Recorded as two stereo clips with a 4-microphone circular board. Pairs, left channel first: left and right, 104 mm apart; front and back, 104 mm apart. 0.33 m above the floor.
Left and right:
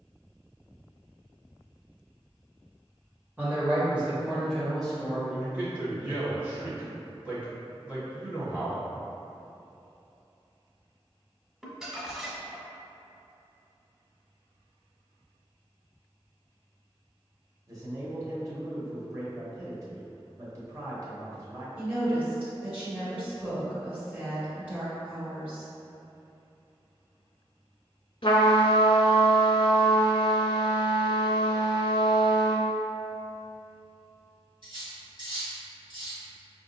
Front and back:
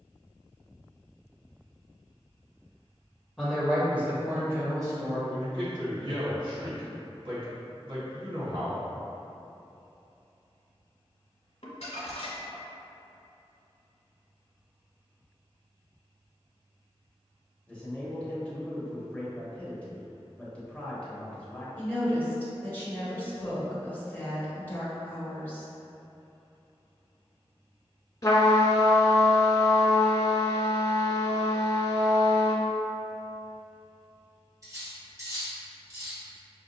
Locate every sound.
3.4 s a man speaking: 85° right, 1.0 m; by 5.2 s 165° left, 1.2 m
5.3 s a man speaking: 160° right, 1.6 m
11.6 s crumpling: 5° right, 0.7 m
17.7 s a man speaking: 70° right, 1.1 m
21.8 s a woman speaking: 40° right, 1.0 m
28.2 s a trumpet: 55° left, 0.6 m
34.6 s cutlery clinking: 125° right, 1.4 m